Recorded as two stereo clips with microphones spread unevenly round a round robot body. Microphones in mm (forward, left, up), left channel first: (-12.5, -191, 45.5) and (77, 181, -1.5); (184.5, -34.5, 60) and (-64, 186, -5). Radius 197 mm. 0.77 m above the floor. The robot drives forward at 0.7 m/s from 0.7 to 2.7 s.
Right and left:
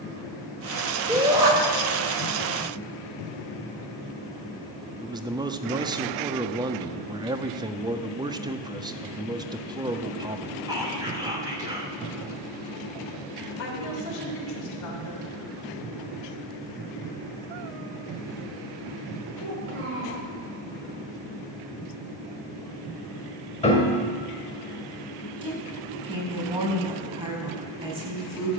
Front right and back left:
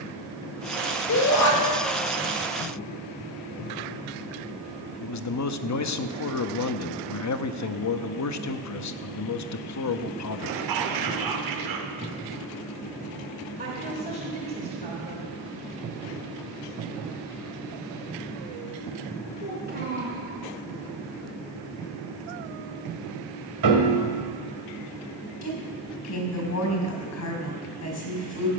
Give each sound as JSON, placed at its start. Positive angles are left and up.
{"t": 1.1, "sound": "a shout", "azimuth_deg": -5, "distance_m": 4.5}
{"t": 5.0, "sound": "a man speaking", "azimuth_deg": 0, "distance_m": 1.0}
{"t": 10.7, "sound": "whispering", "azimuth_deg": 155, "distance_m": 2.5}
{"t": 13.6, "sound": "a woman speaking", "azimuth_deg": -150, "distance_m": 3.5}
{"t": 19.4, "sound": "a child speaking", "azimuth_deg": 70, "distance_m": 5.5}
{"t": 23.6, "sound": "a piano", "azimuth_deg": 180, "distance_m": 1.9}
{"t": 25.4, "sound": "a woman speaking", "azimuth_deg": 0, "distance_m": 4.5}